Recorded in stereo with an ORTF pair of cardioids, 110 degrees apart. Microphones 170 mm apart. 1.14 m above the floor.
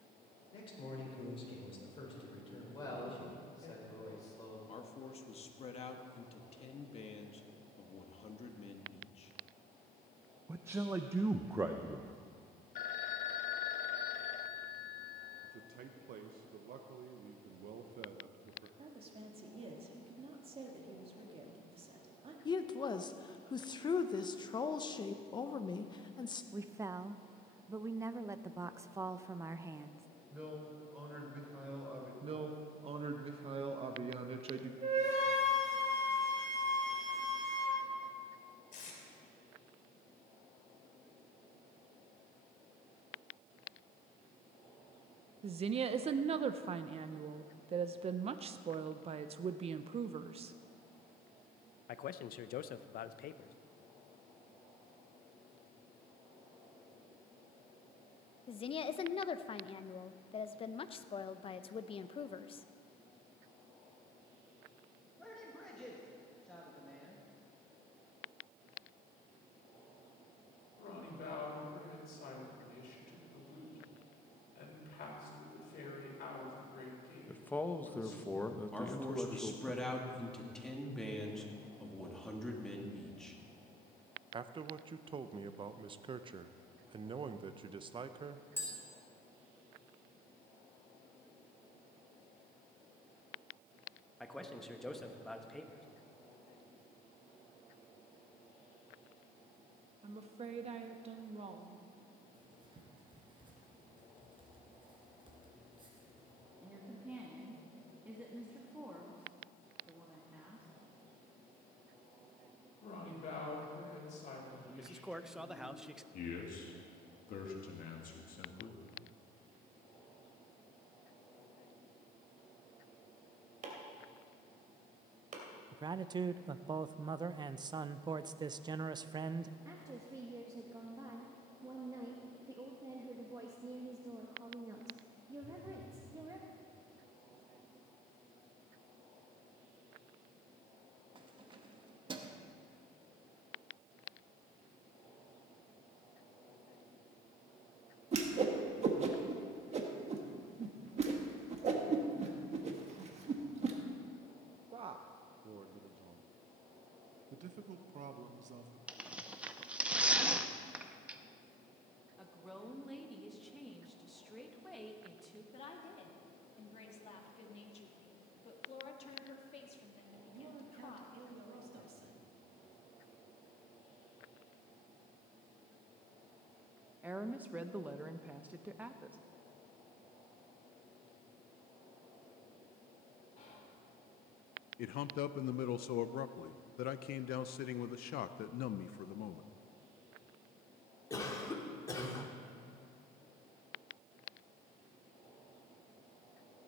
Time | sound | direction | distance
0.5 | a man speaking | 35° left | 4.5 m
2.7 | a man speaking | 20° left | 4.5 m
4.7 | a man speaking | 35° left | 1.4 m
10.5 | a man speaking | 15° right | 0.6 m
12.8 | a phone ringing | 55° left | 0.9 m
15.4 | a man speaking | 65° right | 0.9 m
18.8 | a woman speaking | 35° right | 1.8 m
22.4 | a woman speaking | 25° left | 0.8 m
26.5 | a woman speaking | 15° right | 0.6 m
30.3 | a man speaking | 10° right | 4.5 m
32.2 | a man speaking | 35° right | 1.0 m
34.8 | a flute | 40° right | 4.5 m
38.7 | tape being pulled | 50° left | 3 m
45.4 | a woman speaking | 40° right | 0.5 m
51.9 | a man speaking | 60° left | 0.6 m
58.5 | a woman speaking | 30° left | 0.6 m
65.2 | a man speaking | 5° left | 1.9 m
70.8 | a woman speaking | 60° left | 4.5 m
77.3 | a man speaking | 10° left | 0.9 m
78.7 | a man speaking | 5° left | 2 m
84.3 | a man speaking | 30° right | 0.7 m
88.6 | tapping | 15° left | 3.5 m
94.2 | a man speaking | straight ahead | 1.4 m
100.0 | a woman speaking | 40° right | 1.3 m
102.3 | writing | 30° right | 3 m
106.6 | a woman speaking | 10° right | 1.8 m
112.8 | a woman speaking | 45° left | 5 m
114.7 | a man speaking | 5° right | 0.7 m
116.1 | a man speaking | 55° left | 1.8 m
123.6 | chopping | 50° right | 2.5 m
125.7 | a man speaking | 25° right | 0.5 m
129.7 | a woman speaking | 20° right | 1.2 m
135.4 | a phone buzzing | 35° right | 2 m
141.2 | keys jangling | 30° right | 1.0 m
148.1 | a whoosh | 40° right | 1.6 m
154.7 | a man speaking | 35° right | 0.6 m
157.3 | a man speaking | 45° right | 1.0 m
158.9 | tearing paper | 10° right | 0.8 m
162.2 | a woman speaking | straight ahead | 1.7 m
165.5 | a woman speaking | 35° left | 1.9 m
170.3 | a man speaking | 65° right | 2 m
177.0 | a woman speaking | 10° right | 0.9 m
183.4 | whispering | 45° left | 3.5 m
184.8 | a man speaking | 65° left | 0.5 m
191.1 | a cough | 20° left | 2.5 m